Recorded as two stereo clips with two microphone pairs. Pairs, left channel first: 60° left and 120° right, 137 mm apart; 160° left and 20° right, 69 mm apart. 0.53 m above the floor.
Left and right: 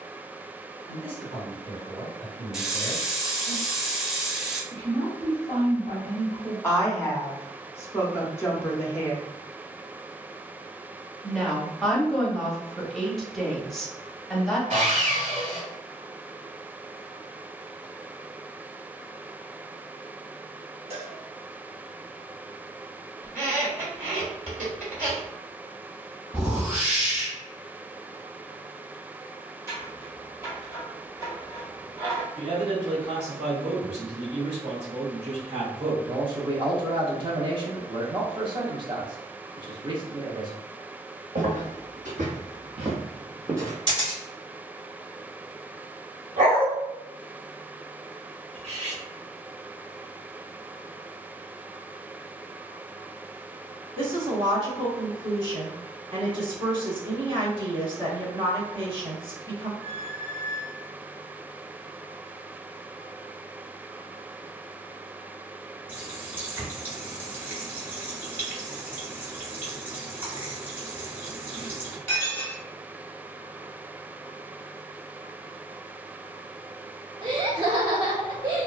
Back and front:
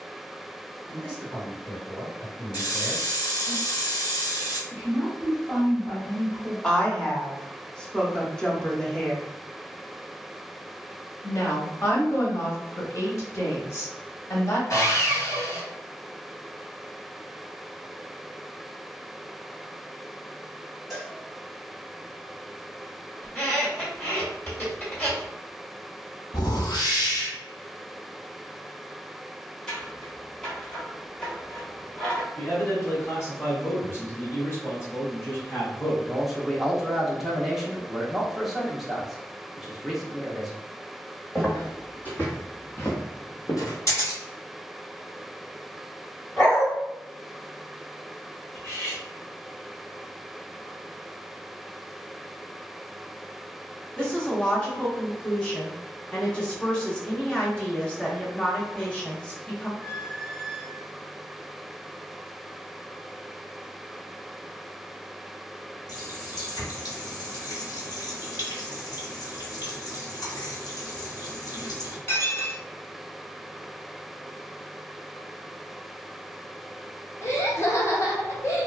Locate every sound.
0.9 s a man speaking: 130° right, 2.0 m
2.5 s a hiss: 150° left, 0.6 m
4.7 s a woman speaking: 105° right, 1.2 m
6.6 s a woman speaking: 100° left, 0.6 m
11.2 s a woman speaking: 145° left, 0.8 m
14.7 s sawing: 150° right, 1.4 m
20.9 s a cowbell: 110° right, 1.5 m
23.2 s a squeak: 130° right, 1.6 m
26.3 s a whoosh: 160° left, 1.1 m
29.7 s scissors: 125° right, 1.2 m
32.4 s a man speaking: 145° right, 1.4 m
36.0 s a man speaking: 105° right, 0.7 m
41.4 s footsteps: 125° right, 1.6 m; by 43.8 s 175° left, 0.9 m
43.9 s a camera shutter: 170° right, 1.7 m
46.4 s a dog barking: 125° right, 1.7 m
48.5 s cutlery clinking: 150° right, 1.1 m
54.0 s a woman speaking: 135° right, 1.1 m
59.8 s a squeak: 155° right, 1.4 m
65.9 s a running tap: 160° left, 1.0 m
72.1 s dishes clattering: 125° left, 0.7 m
77.2 s laughter: 165° right, 1.0 m